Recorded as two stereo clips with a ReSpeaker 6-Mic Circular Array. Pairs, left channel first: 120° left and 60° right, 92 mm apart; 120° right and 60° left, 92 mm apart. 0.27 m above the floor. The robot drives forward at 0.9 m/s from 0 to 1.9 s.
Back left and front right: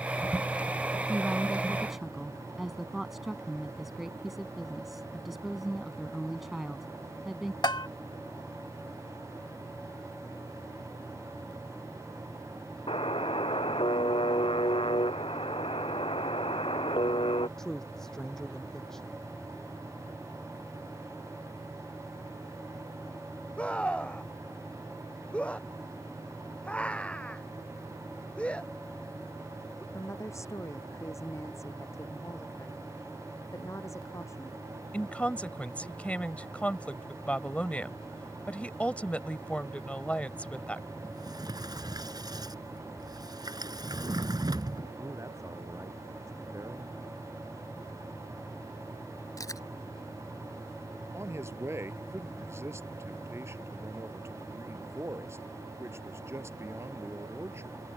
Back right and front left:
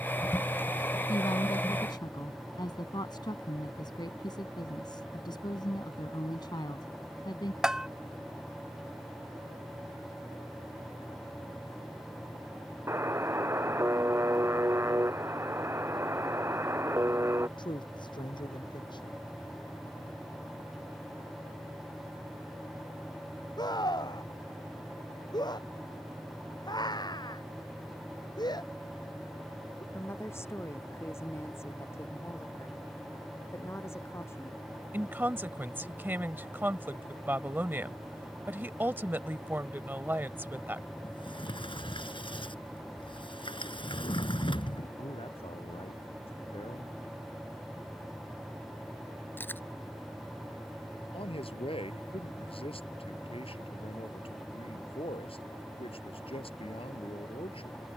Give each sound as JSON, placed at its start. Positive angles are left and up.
{"t": 1.1, "sound": "a woman speaking", "azimuth_deg": -130}
{"t": 7.6, "sound": "a bell", "azimuth_deg": 145}
{"t": 12.9, "sound": "a buzzer", "azimuth_deg": 125}
{"t": 17.6, "sound": "a woman speaking", "azimuth_deg": -155}
{"t": 23.6, "sound": "a scream", "azimuth_deg": -160}
{"t": 29.9, "sound": "a woman speaking", "azimuth_deg": 180}
{"t": 34.9, "sound": "a woman speaking", "azimuth_deg": 75}
{"t": 41.0, "sound": "a sliding door", "azimuth_deg": -100}
{"t": 45.0, "sound": "a man speaking", "azimuth_deg": -115}
{"t": 49.4, "sound": "chewing", "azimuth_deg": 170}
{"t": 51.1, "sound": "a man speaking", "azimuth_deg": -120}